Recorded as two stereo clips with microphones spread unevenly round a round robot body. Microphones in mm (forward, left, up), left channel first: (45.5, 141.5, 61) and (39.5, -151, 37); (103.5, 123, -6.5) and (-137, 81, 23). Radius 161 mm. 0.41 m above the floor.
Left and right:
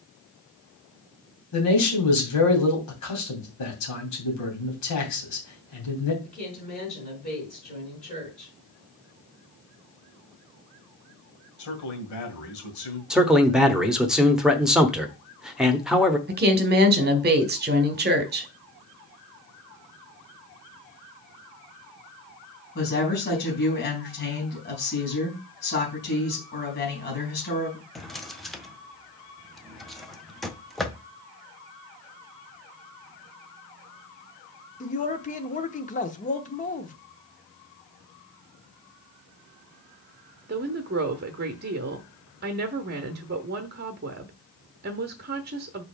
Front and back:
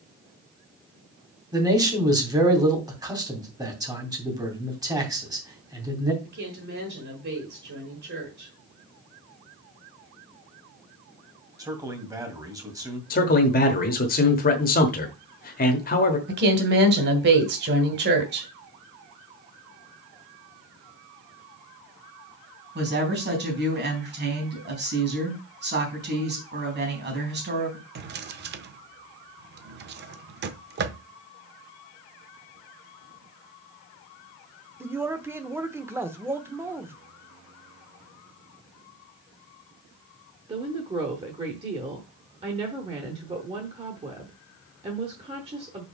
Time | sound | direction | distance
1.5 | a man speaking | 115° left | 3 m
6.2 | a woman speaking | 155° left | 4 m
11.6 | a man speaking | 115° left | 2.5 m
13.1 | a man speaking | 10° right | 1.1 m
16.3 | a woman speaking | 125° right | 1.5 m
22.8 | a woman speaking | 145° left | 4 m
27.9 | a drawer | 175° right | 0.7 m
34.8 | a man speaking | 105° left | 1.0 m
40.5 | a woman speaking | 105° right | 0.9 m